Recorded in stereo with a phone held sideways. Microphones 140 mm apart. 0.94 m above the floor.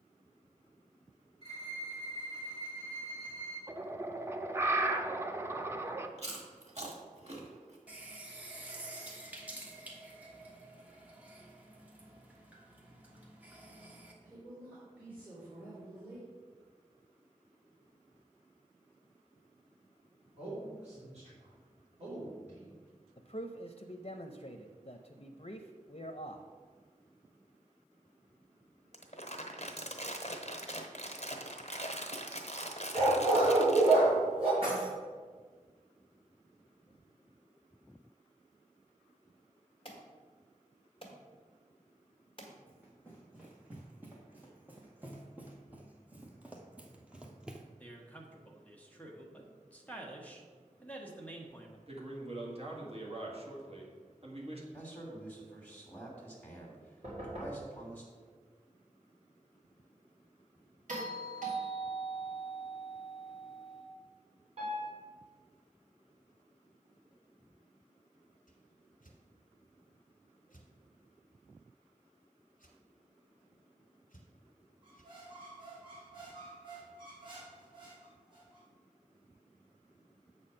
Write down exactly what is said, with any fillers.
The proof is to be demonstrated, that to be brief, we are off. They are uncomfortable, it is true, but stylish, and that is the main point. The groom will undoubtedly arrive shortly, and we wish... Professor Lucifer slapped his hand twice upon the...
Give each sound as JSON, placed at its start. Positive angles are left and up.
{"t": 1.4, "sound": "a violin", "side_deg": -45, "distance_m": 4.0}
{"t": 3.7, "sound": "a bird", "side_deg": -20, "distance_m": 0.6}
{"t": 6.2, "sound": "chewing", "side_deg": -55, "distance_m": 1.8}
{"t": 7.9, "sound": "a running tap", "side_deg": -10, "distance_m": 1.3}
{"t": 14.2, "sound": "a woman speaking", "side_deg": -10, "distance_m": 3.0}
{"t": 20.4, "sound": "a man speaking", "side_deg": -50, "distance_m": 3.0}
{"t": 23.2, "sound": "a man speaking", "side_deg": 50, "distance_m": 0.5}
{"t": 28.9, "sound": "crumpling", "side_deg": 50, "distance_m": 1.0}
{"t": 32.9, "sound": "a dog barking", "side_deg": -45, "distance_m": 4.0}
{"t": 34.6, "sound": "keys jangling", "side_deg": -40, "distance_m": 4.0}
{"t": 39.9, "sound": "an alarm", "side_deg": 40, "distance_m": 1.7}
{"t": 42.7, "sound": "running footsteps", "side_deg": -10, "distance_m": 3.0}
{"t": 47.8, "sound": "a man speaking", "side_deg": 10, "distance_m": 1.3}
{"t": 51.9, "sound": "a man speaking", "side_deg": -45, "distance_m": 1.8}
{"t": 54.7, "sound": "a man speaking", "side_deg": 10, "distance_m": 2.5}
{"t": 57.0, "sound": "knocking", "side_deg": -50, "distance_m": 3.0}
{"t": 60.9, "sound": "a doorbell", "side_deg": -65, "distance_m": 2.0}
{"t": 64.6, "sound": "a piano", "side_deg": -45, "distance_m": 3.0}
{"t": 68.5, "sound": "a whoosh", "side_deg": 70, "distance_m": 1.7}
{"t": 74.8, "sound": "a squeak", "side_deg": -35, "distance_m": 3.5}